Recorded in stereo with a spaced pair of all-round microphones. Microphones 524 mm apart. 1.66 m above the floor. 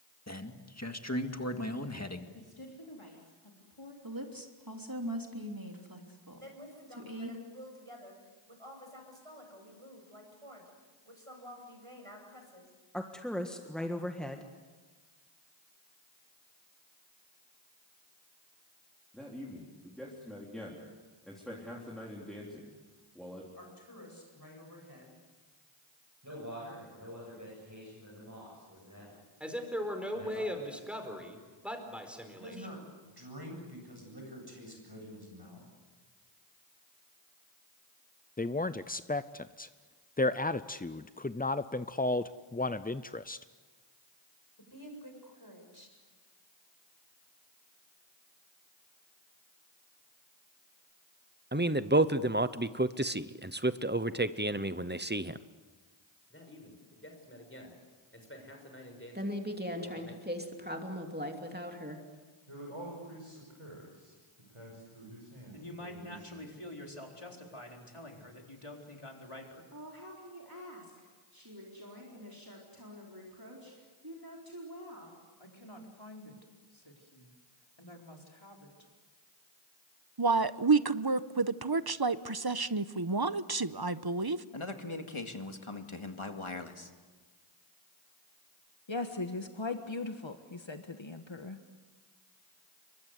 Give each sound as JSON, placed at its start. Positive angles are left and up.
{"t": 0.3, "sound": "a man speaking", "side_deg": 30, "distance_m": 2.0}
{"t": 2.4, "sound": "a woman speaking", "side_deg": 70, "distance_m": 4.0}
{"t": 4.0, "sound": "a woman speaking", "side_deg": -40, "distance_m": 3.5}
{"t": 6.4, "sound": "a woman speaking", "side_deg": -80, "distance_m": 7.0}
{"t": 12.9, "sound": "a woman speaking", "side_deg": 0, "distance_m": 1.5}
{"t": 19.1, "sound": "a man speaking", "side_deg": 0, "distance_m": 3.5}
{"t": 23.6, "sound": "a woman speaking", "side_deg": 45, "distance_m": 9.0}
{"t": 26.2, "sound": "a man speaking", "side_deg": -35, "distance_m": 9.5}
{"t": 29.4, "sound": "a man speaking", "side_deg": 0, "distance_m": 4.5}
{"t": 32.4, "sound": "a man speaking", "side_deg": -50, "distance_m": 8.5}
{"t": 38.4, "sound": "a man speaking", "side_deg": 20, "distance_m": 0.5}
{"t": 44.6, "sound": "a woman speaking", "side_deg": 45, "distance_m": 7.5}
{"t": 51.5, "sound": "a man speaking", "side_deg": -20, "distance_m": 0.7}
{"t": 56.3, "sound": "a man speaking", "side_deg": 25, "distance_m": 6.0}
{"t": 59.1, "sound": "a woman speaking", "side_deg": -20, "distance_m": 3.0}
{"t": 62.5, "sound": "a man speaking", "side_deg": -80, "distance_m": 6.0}
{"t": 65.5, "sound": "a man speaking", "side_deg": 85, "distance_m": 4.0}
{"t": 69.7, "sound": "a woman speaking", "side_deg": -45, "distance_m": 4.5}
{"t": 75.4, "sound": "a woman speaking", "side_deg": 65, "distance_m": 4.5}
{"t": 80.2, "sound": "a woman speaking", "side_deg": -45, "distance_m": 0.8}
{"t": 84.5, "sound": "a man speaking", "side_deg": 70, "distance_m": 2.0}
{"t": 88.9, "sound": "a woman speaking", "side_deg": 60, "distance_m": 1.2}